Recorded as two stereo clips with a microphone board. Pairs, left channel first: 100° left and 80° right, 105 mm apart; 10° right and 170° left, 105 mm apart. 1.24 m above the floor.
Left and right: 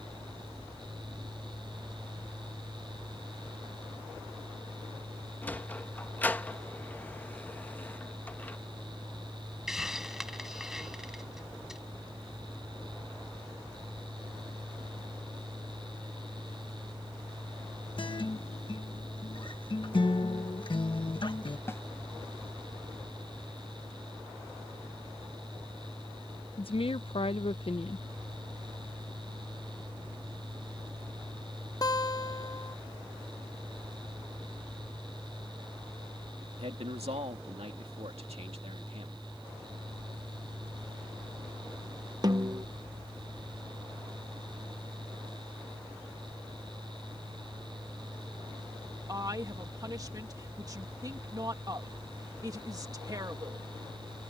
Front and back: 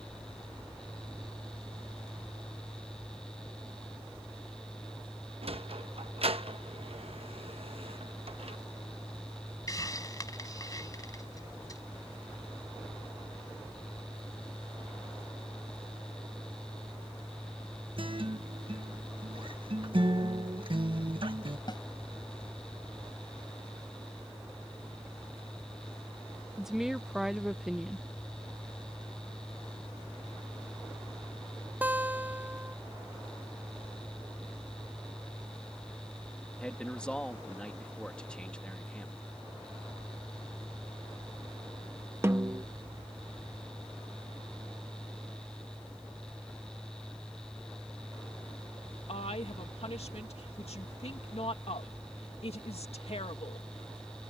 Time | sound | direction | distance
5.4 | a sliding door | 175° left | ?
9.7 | a hiss | 5° left | ?
18.0 | a guitar | 135° left | ?
21.7 | a snare drum | 35° left | ?
26.6 | a woman speaking | 85° left | ?
31.8 | a guitar | 105° left | ?
36.6 | a man speaking | 90° right | ?
42.2 | a snare drum | 125° right | ?
49.1 | a woman speaking | 25° right | ?